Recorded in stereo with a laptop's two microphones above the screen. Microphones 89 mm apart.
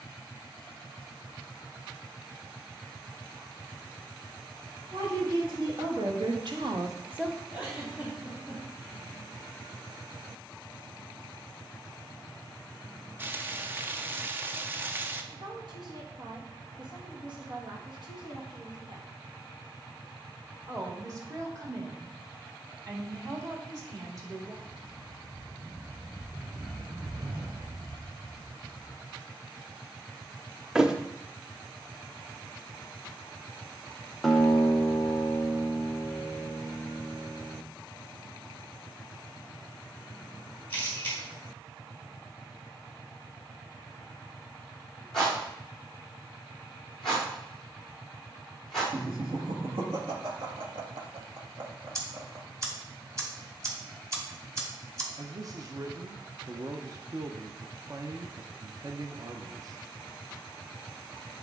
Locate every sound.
4.9 s a woman speaking: 65° right (ahead or behind), 3 m; by 7.4 s centre (ahead or behind), 1.0 m
7.5 s a giggle: 20° right (ahead or behind), 2.5 m
13.2 s frying: 25° right (ahead or behind), 0.6 m
15.3 s a woman speaking: 60° right (ahead or behind), 1.6 m
20.7 s a woman speaking: 40° right (ahead or behind), 2 m
24.6 s a rattle: 75° right (ahead or behind), 4.5 m
30.8 s a thud: 5° right (ahead or behind), 0.6 m
34.2 s a guitar: centre (ahead or behind), 0.6 m
40.7 s a camera shutter: 25° left (ahead or behind), 2.5 m
45.1 s a rattle: 5° left (ahead or behind), 3 m
48.9 s laughter: 75° right (ahead or behind), 1.9 m
52.0 s ticking: 40° right (ahead or behind), 2 m
55.2 s a man speaking: 45° right (ahead or behind), 0.7 m